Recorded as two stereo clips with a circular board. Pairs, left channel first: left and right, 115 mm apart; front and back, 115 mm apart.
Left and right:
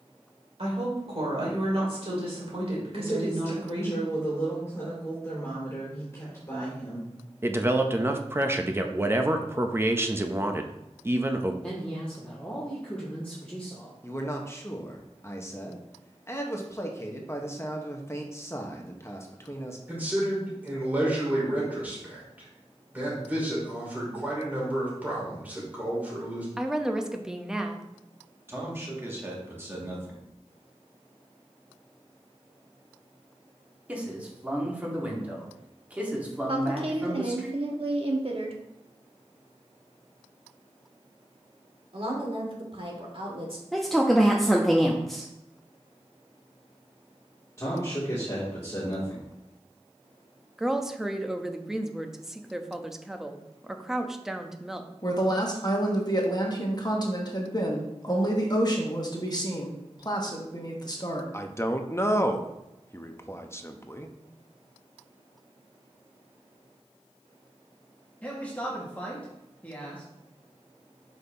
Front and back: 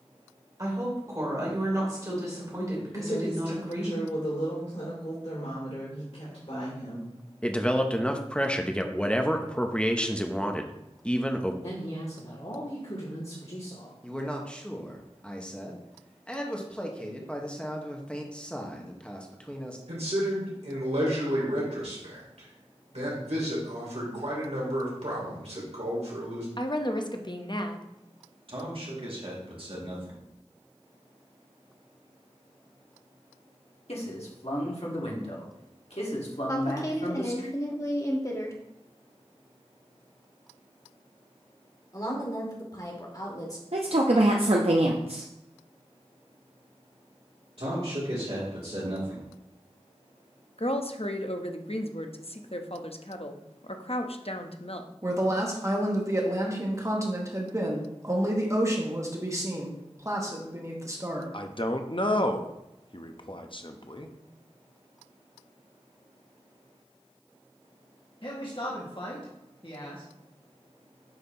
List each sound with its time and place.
0.6 s a woman speaking: 120° right, 3 m
2.9 s a woman speaking: 25° left, 2.5 m
7.4 s a man speaking: 65° right, 0.6 m
11.6 s a man speaking: 10° left, 1.7 m
14.0 s a man speaking: 70° left, 1.0 m
19.9 s a man speaking: 165° right, 2.5 m
26.6 s a woman speaking: 10° right, 0.7 m
28.5 s a man speaking: 155° right, 1.8 m
33.9 s a man speaking: 15° right, 1.8 m
36.5 s a woman speaking: 60° right, 1.3 m
41.9 s a woman speaking: 55° right, 2 m
43.7 s a man speaking: 175° left, 0.7 m
47.6 s a man speaking: 150° left, 2.5 m
50.6 s a woman speaking: 5° right, 0.7 m
55.0 s a woman speaking: 125° left, 1.3 m
61.3 s a man speaking: 25° left, 0.7 m
68.2 s a man speaking: 15° left, 1.5 m